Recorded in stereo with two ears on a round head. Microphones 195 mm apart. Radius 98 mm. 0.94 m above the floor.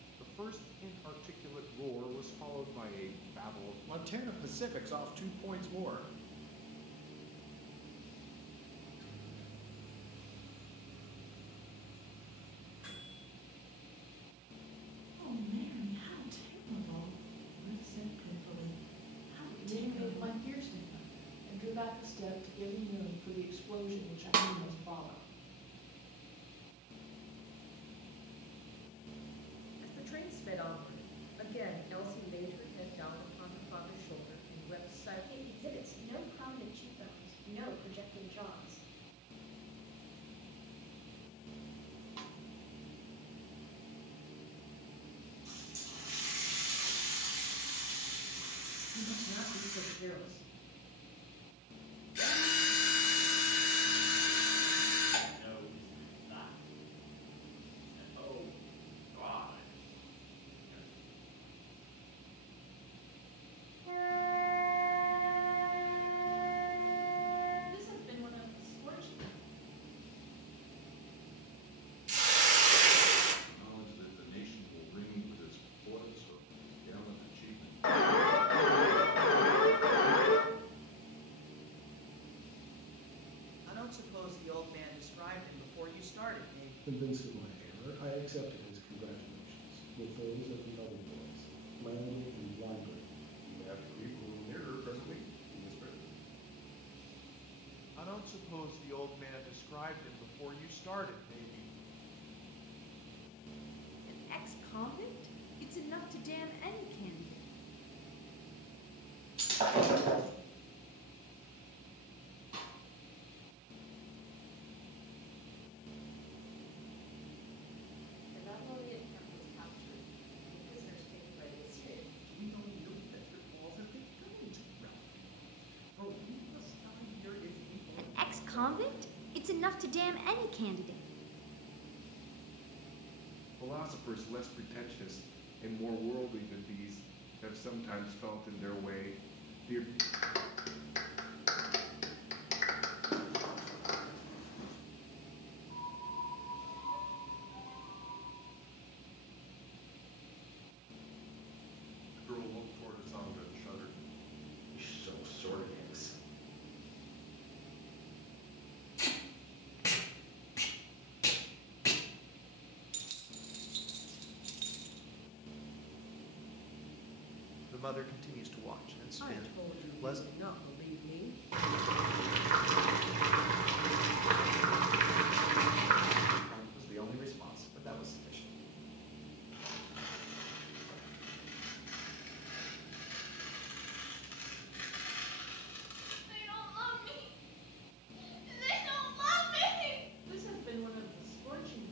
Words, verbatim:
The first inarticulate roar was followed by a babble of Montana Pacific's off two points more. Oh, Mary, how terrible. Ruth said pitifully. How Knitting made my fear stiffen, and drew back a step to give me room for the explosion which I knew must follow. As the train sped onward, again Elsie laid her head down upon her father's shoulder and wept silently. It exhibits no prominent cheekbones, no projecting jaws. You must not be so careless. No mystery to that, Ursula had said. Oh, God, I suppose. Everything is noisy. This has been one of the scorched... Knowledge that the nation will ring with its plaudits of his gallant achievement. I don't suppose the old man described him before you started, Dave. Convinced of my error, I accepted his congratulations, with those of the other boys, blandly and blindly. You may have to creep a little nearer presently, he whispered. I don't suppose the old man described him before you started, Davy. An ex-convict? It's enough to damn any candidate. The Babylonian camp was captured, and the prisoners taken by the Assyrian. We don't know better laws have been found, Ralph remarked, for we must die here if we are... An ex-convict? It's enough to damn any candidate. Philosophers less pretentious and more worldly than these have sometimes felt in their way the... The girl looked toward Asanga and shuddered. You're so sort of innocent. The mother continues to watch and spin. I told you Les- you would not believe me. Was the only response, but that was sufficient. They don't love me! They don't love me! This has been one of the scorching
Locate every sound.
0.2 s a man speaking: 5° right (ahead or behind), 0.7 m
3.9 s a man speaking: 30° right (ahead or behind), 0.8 m
8.8 s a microwave: 5° right (ahead or behind), 3.5 m
15.2 s a woman speaking: 60° right (ahead or behind), 1.7 m
19.5 s a woman speaking: 10° right (ahead or behind), 2.5 m
24.3 s a snare drum: 40° right (ahead or behind), 0.6 m
29.8 s a woman speaking: 50° left (ahead or behind), 1.2 m
35.3 s a woman speaking: 30° right (ahead or behind), 2 m
42.2 s a snare drum: 60° right (ahead or behind), 0.5 m
45.5 s a running tap: 15° right (ahead or behind), 3 m
48.9 s a man speaking: 40° left (ahead or behind), 1.6 m
52.1 s a drill: 70° left (ahead or behind), 1.3 m
55.4 s a man speaking: 45° left (ahead or behind), 3.5 m
58.1 s a man speaking: 40° right (ahead or behind), 3.5 m
63.9 s a flute: 25° right (ahead or behind), 4 m
67.7 s a woman speaking: 40° right (ahead or behind), 4 m
69.2 s a whoosh: 70° left (ahead or behind), 2.5 m
72.1 s a hiss: 35° right (ahead or behind), 0.9 m
73.5 s a man speaking: 80° left, 2.5 m
77.8 s an alarm: 60° left (ahead or behind), 0.8 m
83.7 s a man speaking: 50° right (ahead or behind), 1.2 m
86.9 s a man speaking: 25° right (ahead or behind), 1.4 m
93.5 s a man speaking: centre (ahead or behind), 1.5 m
98.0 s a man speaking: 10° left (ahead or behind), 0.9 m
104.1 s a woman speaking: 40° left (ahead or behind), 0.6 m
109.4 s breaking glass: 25° right (ahead or behind), 1.8 m
112.5 s a snare drum: 40° right (ahead or behind), 4 m
118.3 s a woman speaking: 15° left (ahead or behind), 2 m
122.2 s a man speaking: 60° right (ahead or behind), 1.4 m
128.0 s a woman speaking: 55° right (ahead or behind), 0.6 m
133.6 s a man speaking: centre (ahead or behind), 0.9 m
140.0 s a clap: 35° left (ahead or behind), 0.6 m
143.1 s running footsteps: 5° right (ahead or behind), 1.3 m; by 144.8 s 35° left (ahead or behind), 1.7 m
145.7 s a piano: 50° left (ahead or behind), 1.9 m
152.2 s a man speaking: 5° left (ahead or behind), 1.7 m
154.7 s a man speaking: 35° right (ahead or behind), 3 m
159.0 s tape being pulled: 15° left (ahead or behind), 1.0 m
162.9 s keys jangling: 70° right (ahead or behind), 1.0 m
167.7 s a man speaking: centre (ahead or behind), 0.6 m
169.2 s a woman speaking: 65° left (ahead or behind), 0.9 m
171.5 s boiling: 35° right (ahead or behind), 0.8 m
176.5 s a man speaking: 15° right (ahead or behind), 1.6 m
179.5 s tearing paper: 10° left (ahead or behind), 1.1 m
186.3 s crying: 5° left (ahead or behind), 1.9 m
190.3 s a woman speaking: 15° right (ahead or behind), 3.5 m